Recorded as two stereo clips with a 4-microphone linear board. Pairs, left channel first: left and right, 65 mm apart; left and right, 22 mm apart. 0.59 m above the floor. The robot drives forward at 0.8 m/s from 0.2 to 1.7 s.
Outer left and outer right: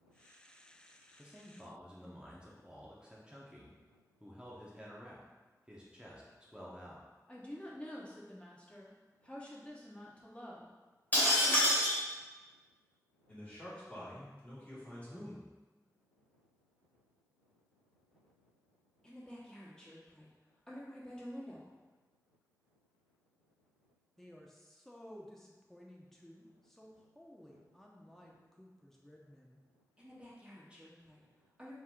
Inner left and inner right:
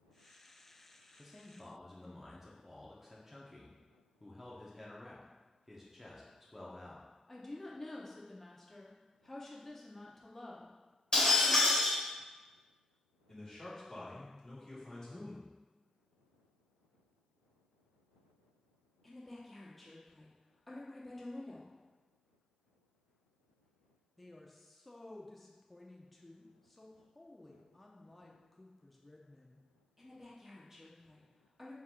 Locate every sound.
1.2 s a man speaking: 15° right (ahead or behind), 0.6 m
7.3 s a woman speaking: 15° left (ahead or behind), 0.7 m
11.1 s breaking glass: 30° left (ahead or behind), 1.5 m
13.3 s a man speaking: 25° left (ahead or behind), 1.5 m
19.0 s a woman speaking: 10° left (ahead or behind), 1.1 m
24.2 s a woman speaking: 5° left (ahead or behind), 0.5 m
30.0 s a woman speaking: 15° right (ahead or behind), 0.9 m